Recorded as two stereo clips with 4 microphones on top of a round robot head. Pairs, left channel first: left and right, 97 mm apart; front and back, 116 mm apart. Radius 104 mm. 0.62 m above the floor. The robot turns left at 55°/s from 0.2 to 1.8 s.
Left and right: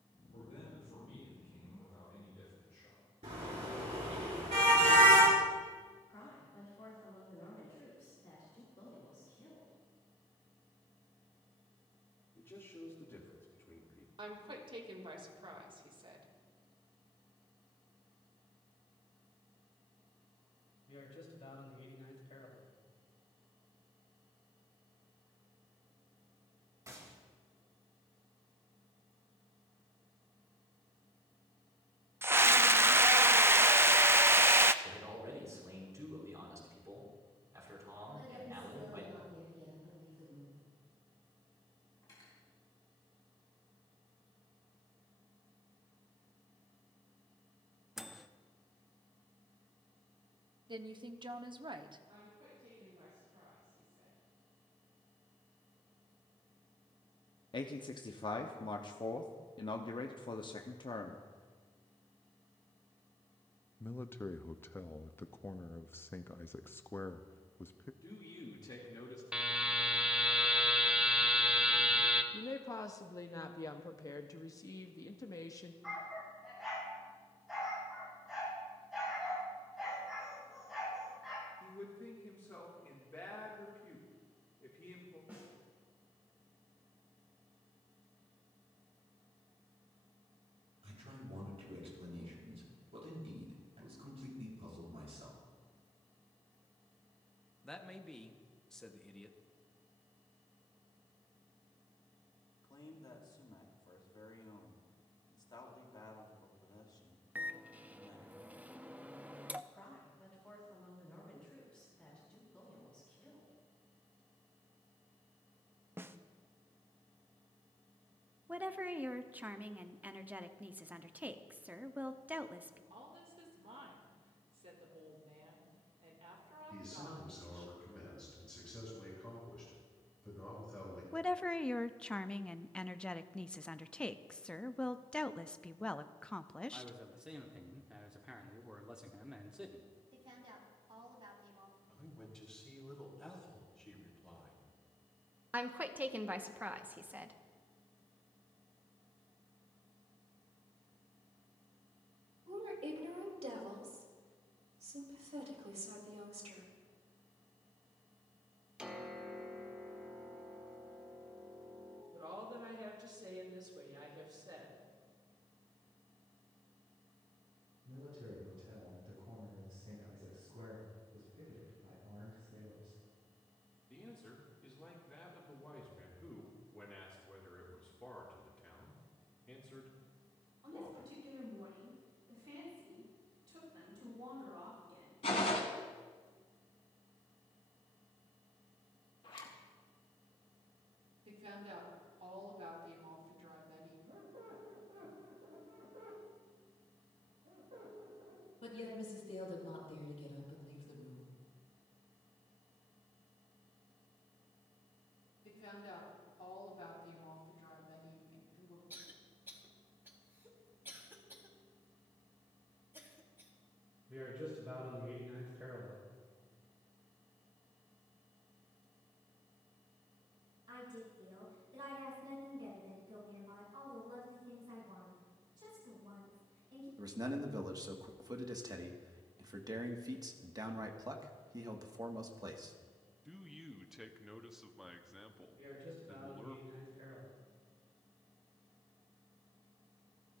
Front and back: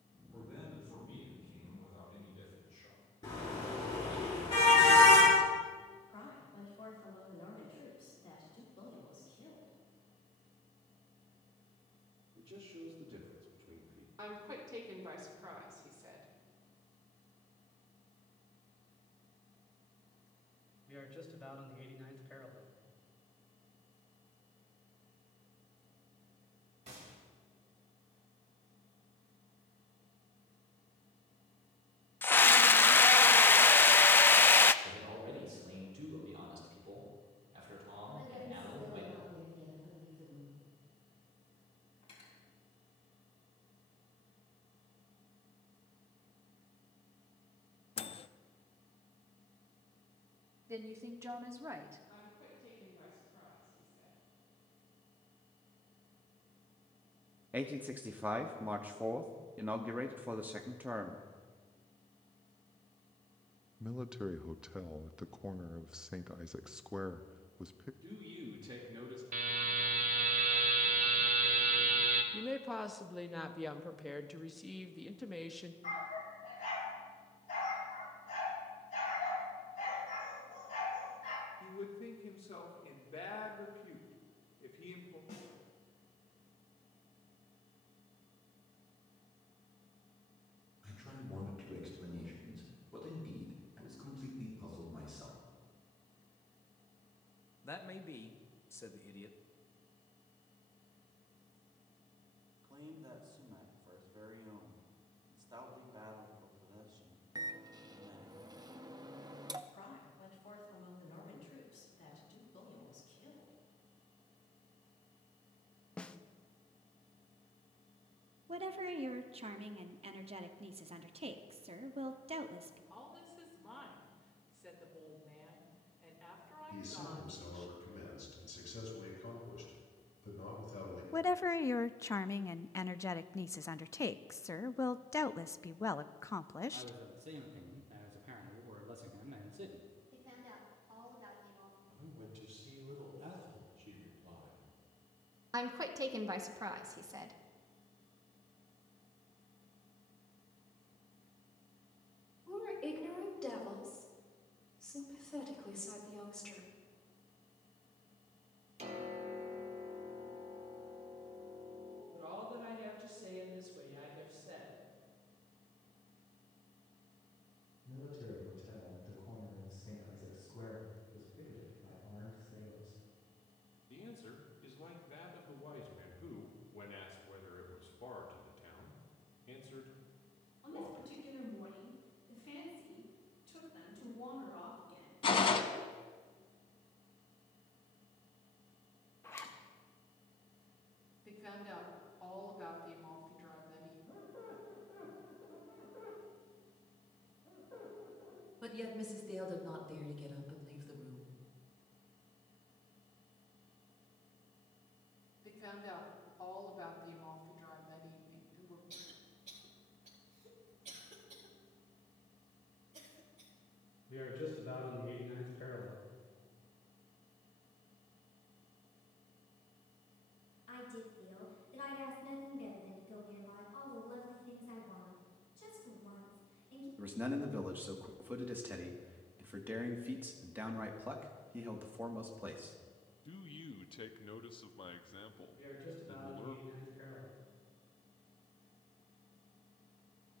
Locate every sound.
0.3 s a man speaking: 100° left, 6.5 m; by 3.1 s 20° left, 6.5 m
3.2 s a car horn: 60° right, 4.5 m
6.1 s a woman speaking: 35° left, 3.5 m
12.3 s a man speaking: 150° left, 2.5 m
14.2 s a woman speaking: 120° right, 2.5 m
20.9 s a man speaking: 80° left, 3.5 m
26.9 s a gunshot: 145° right, 3 m
32.2 s a scream: 55° right, 0.5 m
34.8 s a man speaking: 145° right, 5.5 m
38.1 s a woman speaking: 110° right, 5 m
42.0 s cutlery clinking: 35° left, 4.5 m
48.0 s a microwave: 5° right, 0.5 m
50.7 s a woman speaking: 115° right, 1.1 m
52.1 s a woman speaking: 50° right, 5 m
57.5 s a man speaking: 105° left, 1.0 m
63.8 s a man speaking: 105° left, 0.7 m
68.0 s a man speaking: 130° left, 2.5 m
69.3 s a buzzer: 170° right, 1.1 m
72.3 s a woman speaking: 90° left, 0.9 m
75.8 s a dog barking: straight ahead, 8 m
81.6 s a man speaking: 25° left, 2 m
85.3 s a snare drum: 15° right, 4.5 m
90.8 s a man speaking: 95° right, 8 m
97.6 s a man speaking: 15° left, 1.0 m
102.6 s a man speaking: 130° left, 3 m
107.3 s a microwave: 155° right, 0.7 m
109.7 s a woman speaking: 10° left, 4.5 m
116.0 s a snare drum: 70° right, 0.7 m
118.5 s a woman speaking: 160° right, 1.0 m
122.9 s a woman speaking: 90° right, 2.5 m
126.7 s a man speaking: 10° left, 8 m
131.1 s a woman speaking: 25° left, 0.5 m
136.7 s a man speaking: 170° right, 1.3 m
140.1 s a woman speaking: 120° right, 4 m
141.9 s a man speaking: 175° left, 4 m
145.5 s a woman speaking: 150° right, 1.3 m
152.5 s a woman speaking: 85° right, 3 m
158.8 s a piano: 170° right, 2 m
162.1 s a woman speaking: 135° right, 6.5 m
167.8 s a man speaking: 65° right, 8 m
173.9 s a man speaking: 15° left, 2.0 m
180.6 s a woman speaking: 40° right, 4 m
185.2 s a gunshot: 40° left, 1.0 m
189.2 s a zipper: 65° left, 2 m
191.2 s a woman speaking: 90° right, 5 m
194.1 s a squeak: 75° right, 6.5 m
198.6 s a woman speaking: 90° left, 7.5 m
205.4 s a woman speaking: 55° left, 5 m
208.9 s a cough: 155° right, 4 m
214.1 s a man speaking: 15° right, 2.5 m
220.7 s a woman speaking: 40° right, 7.5 m
227.0 s a man speaking: 115° right, 1.5 m
233.2 s a man speaking: 5° right, 1.0 m
235.6 s a man speaking: 55° right, 7 m